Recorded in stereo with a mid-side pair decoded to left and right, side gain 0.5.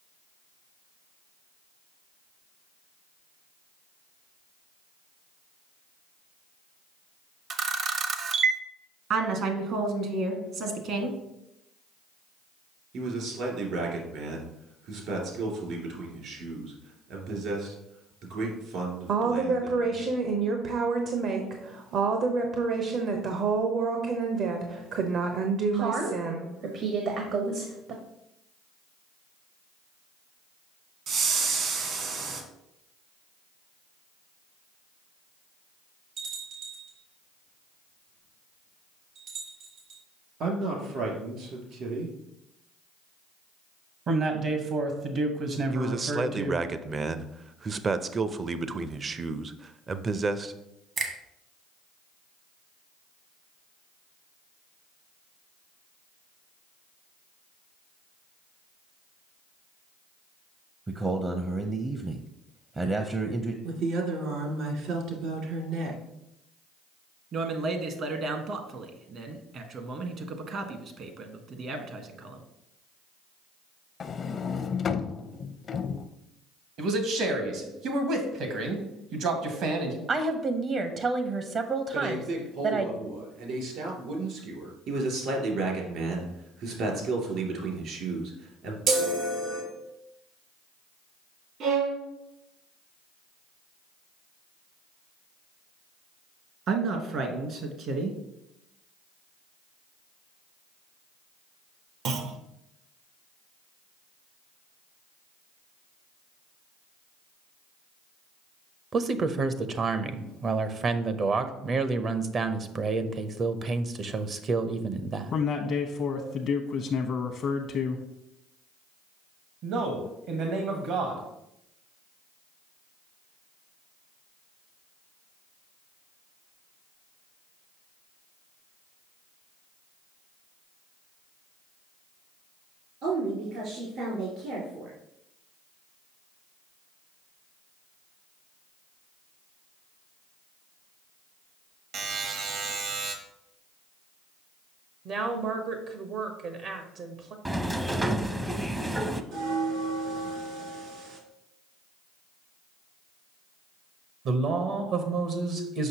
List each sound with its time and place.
7.5 s a camera shutter: 55° right, 0.8 m
9.1 s a woman speaking: 60° right, 1.6 m
12.9 s a man speaking: 70° right, 2.5 m
19.1 s a woman speaking: 65° right, 0.9 m
25.7 s a woman speaking: 65° right, 1.1 m
31.1 s a whoosh: 60° right, 1.3 m
36.2 s a bell: 70° right, 3 m
40.4 s a man speaking: 65° right, 2 m
44.1 s a man speaking: 60° right, 1.1 m
45.7 s a man speaking: 35° right, 0.5 m
51.0 s a finger snap: 60° right, 1.2 m
60.9 s a man speaking: 25° right, 0.6 m
63.6 s a woman speaking: 70° right, 2.5 m
67.3 s a man speaking: 55° right, 1.3 m
74.0 s a sliding door: 45° left, 0.6 m
76.8 s a man speaking: 70° right, 1.5 m
80.1 s a woman speaking: 45° right, 0.8 m
81.9 s a man speaking: 65° right, 2.5 m
84.9 s a man speaking: 65° right, 2.5 m
88.9 s a chime: 70° right, 3 m
91.6 s a violin: 65° right, 2.5 m
96.7 s a man speaking: 60° right, 1.6 m
102.0 s a clunk: 70° right, 0.9 m
108.9 s a man speaking: 45° right, 0.7 m
115.3 s a man speaking: 55° left, 0.8 m
119.6 s a man speaking: 65° right, 1.2 m
133.0 s a woman speaking: 65° right, 2.5 m
141.9 s a buzzer: 65° right, 1.2 m
145.1 s a woman speaking: 70° right, 1.1 m
147.4 s a sliding door: 10° right, 0.6 m
149.3 s a bell: 65° right, 2.5 m
154.2 s a man speaking: 70° right, 1.1 m